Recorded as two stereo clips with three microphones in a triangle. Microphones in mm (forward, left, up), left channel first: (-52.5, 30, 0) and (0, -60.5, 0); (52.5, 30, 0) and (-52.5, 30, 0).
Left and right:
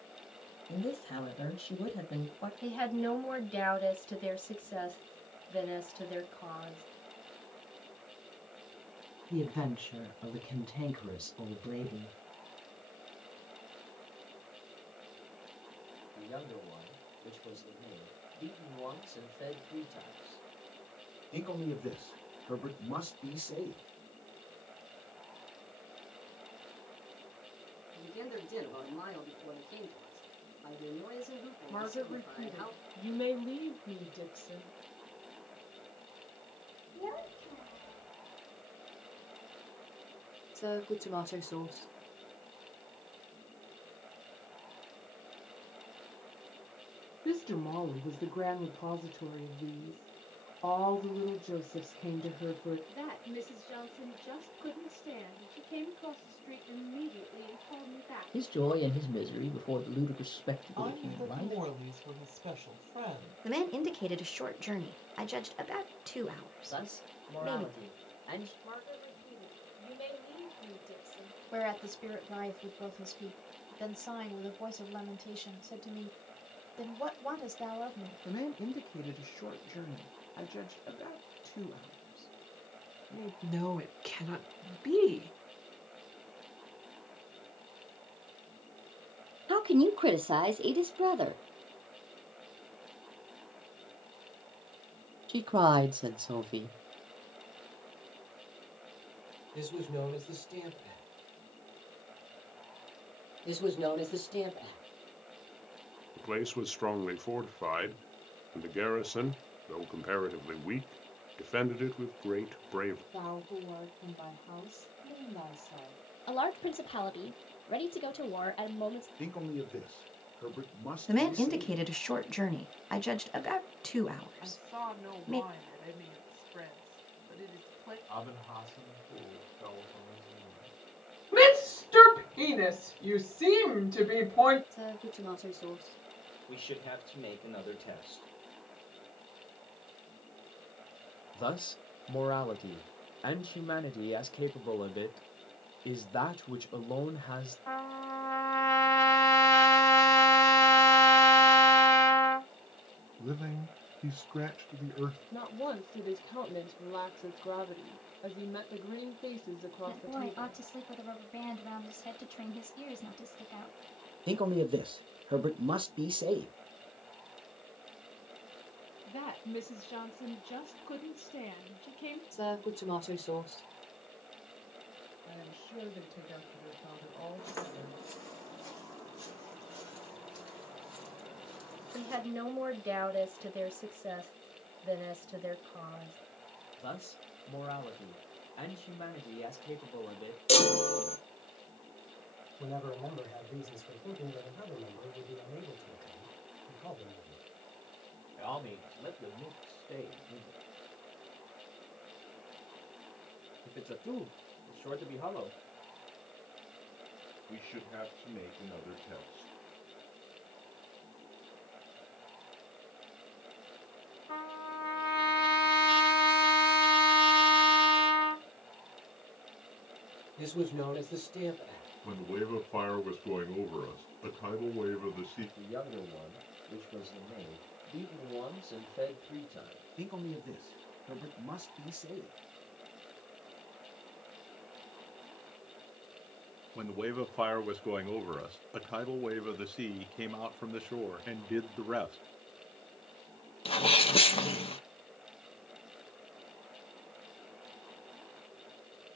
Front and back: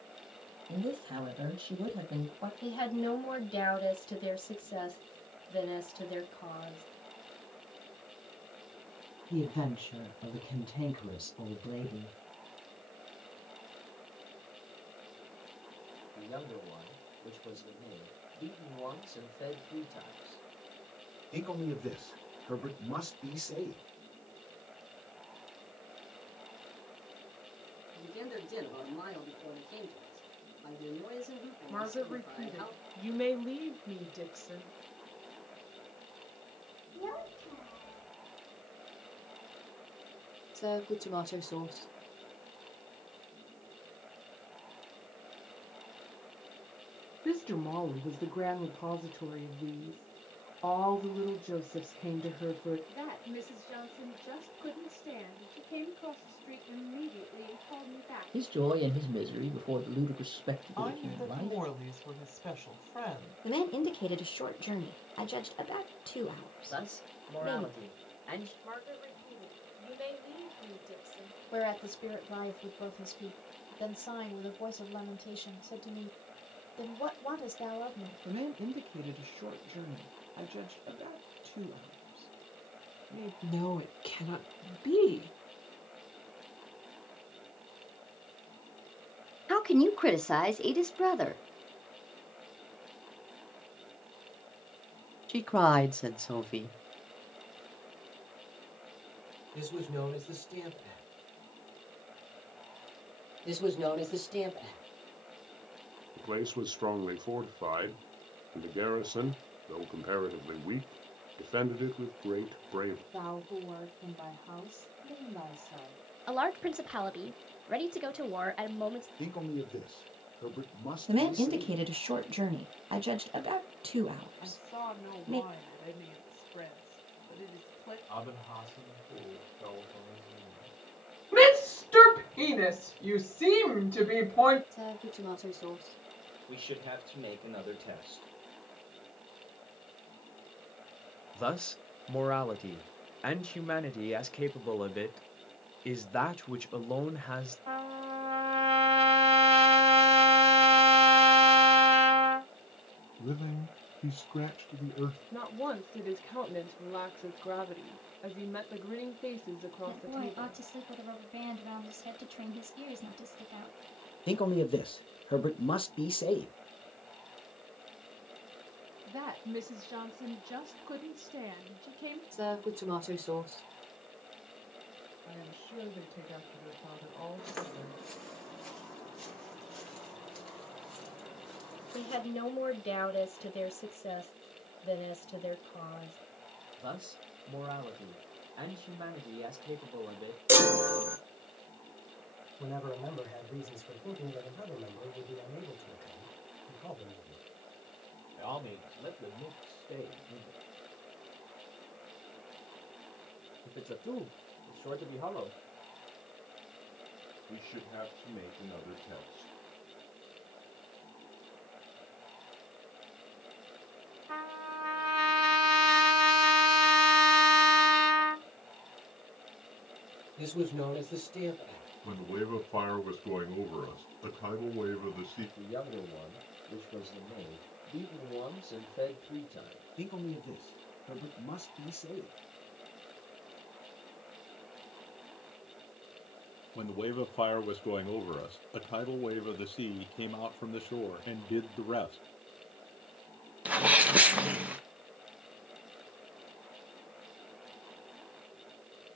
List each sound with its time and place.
0.7 s a woman speaking: 135° left, 1.4 m
2.6 s a woman speaking: 45° left, 1.7 m
9.3 s a woman speaking: 40° left, 1.7 m
16.1 s a man speaking: 55° left, 3 m
21.3 s a man speaking: 90° left, 2.5 m
27.9 s a man speaking: 50° left, 3 m
31.7 s a woman speaking: 90° left, 1.3 m
37.0 s a child speaking: 85° left, 3.5 m
40.5 s a woman speaking: 55° left, 0.9 m
47.2 s a woman speaking: 75° left, 0.9 m
52.9 s a woman speaking: 60° left, 2.5 m
58.3 s a man speaking: 155° left, 0.7 m
60.8 s a woman speaking: 85° right, 1.0 m
63.4 s a woman speaking: 25° left, 0.8 m
66.7 s a man speaking: 75° left, 1.6 m
68.6 s a woman speaking: 100° left, 1.8 m
71.5 s a woman speaking: 35° left, 1.3 m
78.2 s a woman speaking: 170° left, 0.7 m
83.4 s a woman speaking: 35° left, 0.8 m
89.5 s a woman speaking: 80° right, 0.6 m
95.3 s a man speaking: 75° right, 0.6 m
99.5 s a man speaking: 70° left, 3.5 m
103.5 s a man speaking: 90° left, 2.5 m
106.2 s a man speaking: 150° right, 0.6 m
113.1 s a woman speaking: 110° left, 1.4 m
116.3 s a woman speaking: 100° left, 0.7 m
119.2 s a man speaking: 45° left, 1.1 m
121.1 s a woman speaking: 155° right, 1.0 m
124.4 s a woman speaking: 20° left, 1.1 m
128.1 s a man speaking: 60° left, 2.5 m
131.3 s a shout: 75° left, 2.5 m
134.7 s a woman speaking: 60° left, 2.5 m
136.5 s a man speaking: 150° left, 1.3 m
141.3 s a man speaking: 80° left, 0.6 m
147.7 s a trumpet: 175° left, 1.5 m
153.2 s a man speaking: 15° left, 0.6 m
155.3 s a woman speaking: 75° left, 1.1 m
159.9 s a woman speaking: 175° left, 1.5 m
164.3 s a man speaking: 30° right, 0.6 m
169.1 s a woman speaking: 125° left, 1.0 m
172.3 s a woman speaking: 115° left, 1.4 m
175.2 s a woman speaking: 70° left, 2.5 m
177.4 s footsteps: 85° left, 1.8 m; by 182.2 s 80° left, 4 m
181.9 s a woman speaking: 10° left, 0.8 m
186.8 s a man speaking: 135° left, 0.9 m
190.5 s a chime: 110° left, 0.5 m
192.6 s a man speaking: 70° left, 3.5 m
198.4 s a man speaking: 45° left, 2.5 m
203.7 s a man speaking: 45° left, 2.5 m
207.5 s a man speaking: 45° left, 1.6 m
214.3 s a trumpet: 80° left, 3 m
220.4 s a man speaking: 80° left, 3 m
222.0 s a man speaking: 50° left, 2 m
225.6 s a man speaking: 35° left, 1.2 m
230.0 s a man speaking: 15° left, 1.0 m
236.8 s a man speaking: 20° left, 0.6 m
243.7 s a sneeze: 105° left, 0.6 m